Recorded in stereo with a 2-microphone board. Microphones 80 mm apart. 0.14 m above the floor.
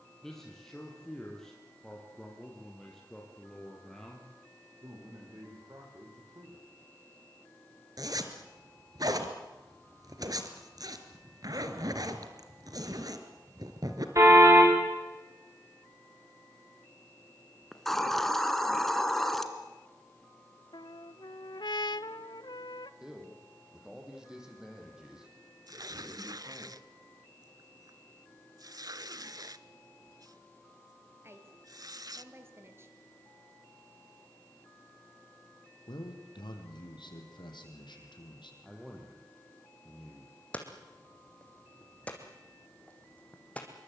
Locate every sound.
0.2 s a man speaking: 5° left (ahead or behind), 4.5 m
4.8 s a man speaking: 50° right (ahead or behind), 7.5 m
8.0 s a zipper: 55° right (ahead or behind), 2 m
14.2 s a car horn: 40° right (ahead or behind), 8 m
17.7 s a hiss: 5° left (ahead or behind), 2.0 m
20.7 s a trumpet: 70° left (ahead or behind), 0.6 m
23.0 s a man speaking: 10° right (ahead or behind), 6 m
25.7 s tearing paper: 55° right (ahead or behind), 0.8 m
31.2 s a woman speaking: 30° right (ahead or behind), 3 m
35.9 s a man speaking: 75° left (ahead or behind), 5 m
38.6 s a man speaking: 5° right (ahead or behind), 4.5 m
40.5 s hammering: 20° left (ahead or behind), 3.5 m